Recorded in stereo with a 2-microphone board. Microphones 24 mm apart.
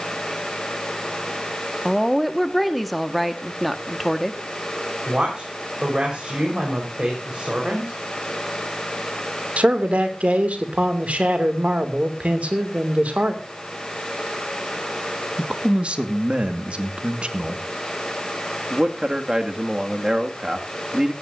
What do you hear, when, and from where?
1.9 s a woman speaking: centre (ahead or behind), 1.5 m
5.1 s a woman speaking: 40° right (ahead or behind), 4.5 m
9.6 s a man speaking: 75° right (ahead or behind), 2.5 m
15.4 s a man speaking: 55° right (ahead or behind), 1.6 m
18.7 s a man speaking: 30° right (ahead or behind), 1.8 m